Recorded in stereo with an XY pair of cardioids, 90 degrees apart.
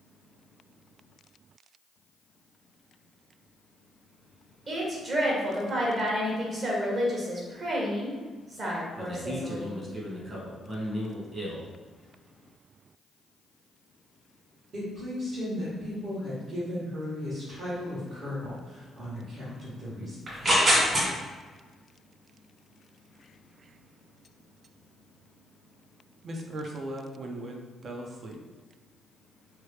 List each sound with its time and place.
4.7 s a woman speaking: 50° right, 1.2 m
9.0 s a man speaking: 30° right, 1.3 m
14.7 s a woman speaking: 55° right, 1.3 m
20.3 s tearing paper: 40° right, 1.6 m
26.2 s a man speaking: 55° right, 0.6 m